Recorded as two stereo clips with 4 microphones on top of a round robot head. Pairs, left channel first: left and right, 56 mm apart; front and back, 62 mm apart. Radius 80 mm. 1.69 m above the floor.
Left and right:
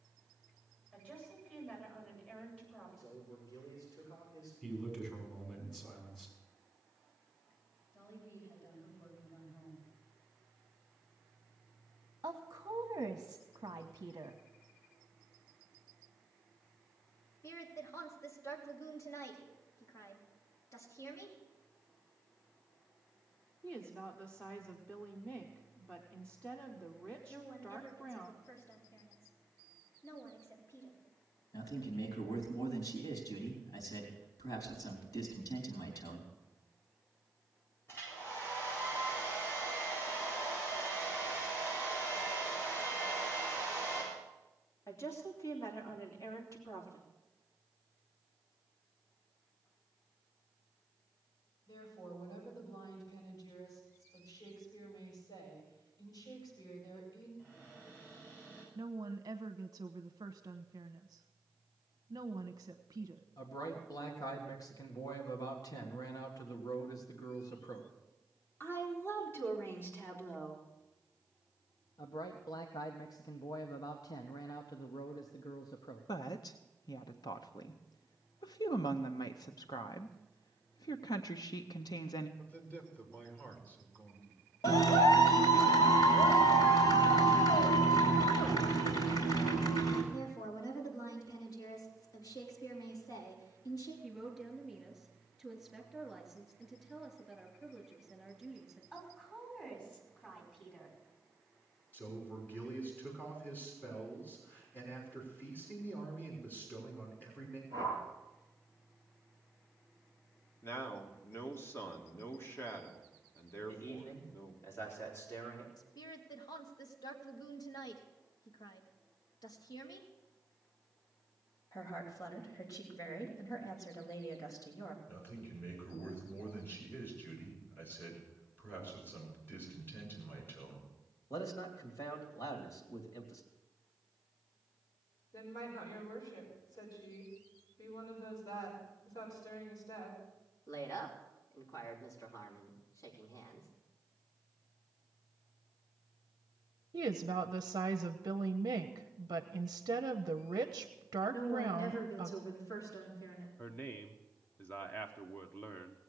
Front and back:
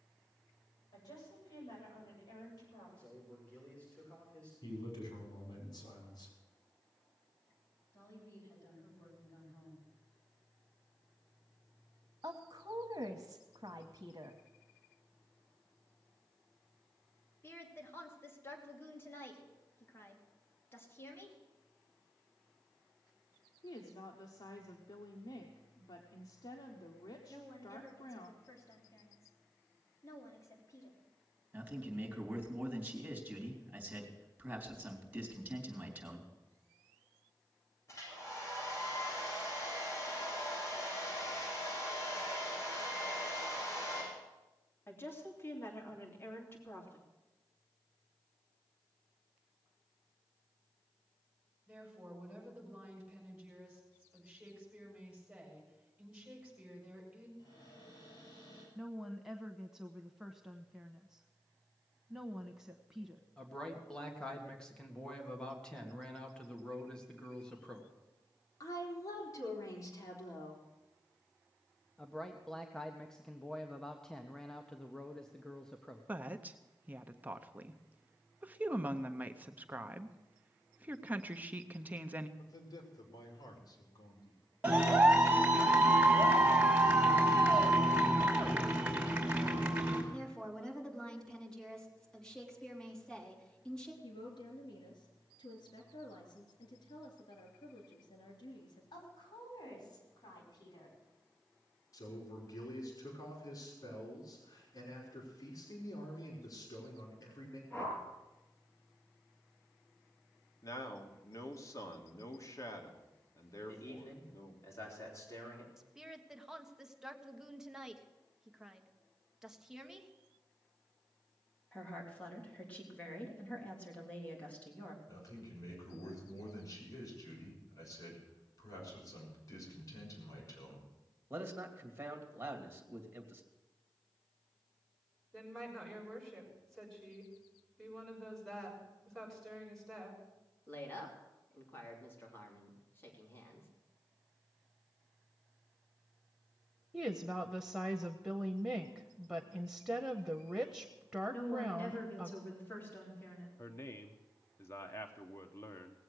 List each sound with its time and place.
0.9 s a woman speaking: 25° left, 8.5 m
3.0 s a man speaking: 60° left, 7 m
4.6 s a man speaking: 15° left, 7 m
7.9 s a woman speaking: 55° left, 10 m
12.2 s a woman speaking: 125° right, 0.9 m
17.4 s a woman speaking: 55° left, 3 m
23.6 s a woman speaking: 20° left, 1.2 m
27.3 s a woman speaking: 45° left, 3.5 m
31.5 s a man speaking: 110° left, 3.5 m
37.9 s a hair dryer: 45° left, 9.5 m
44.9 s a woman speaking: 55° left, 3 m
51.7 s a woman speaking: 95° left, 6 m
57.4 s a cupboard door: 25° left, 7 m
58.8 s a woman speaking: 95° right, 0.7 m
63.4 s a man speaking: 80° left, 1.7 m
68.6 s a woman speaking: 40° left, 4 m
72.0 s a man speaking: 80° left, 0.9 m
76.1 s a woman speaking: 115° left, 0.7 m
82.4 s a man speaking: 25° left, 3 m
84.6 s a clap: 110° left, 2.5 m
90.1 s a woman speaking: 80° left, 3.5 m
94.0 s a woman speaking: straight ahead, 3 m
98.9 s a woman speaking: 15° left, 6 m
101.9 s a man speaking: 30° left, 3.5 m
107.7 s a whoosh: 65° left, 7.5 m
110.6 s a man speaking: 40° left, 2 m
113.6 s a man speaking: 50° left, 4.5 m
115.8 s a woman speaking: 95° left, 1.4 m
121.7 s a woman speaking: 70° left, 3.5 m
125.1 s a man speaking: 40° left, 6.5 m
131.3 s a man speaking: 120° left, 2.5 m
135.3 s a woman speaking: 85° left, 6 m
140.7 s a woman speaking: 60° left, 3.5 m
146.9 s a woman speaking: 100° right, 0.5 m
151.3 s a woman speaking: 60° left, 4 m
153.6 s a man speaking: 40° left, 0.7 m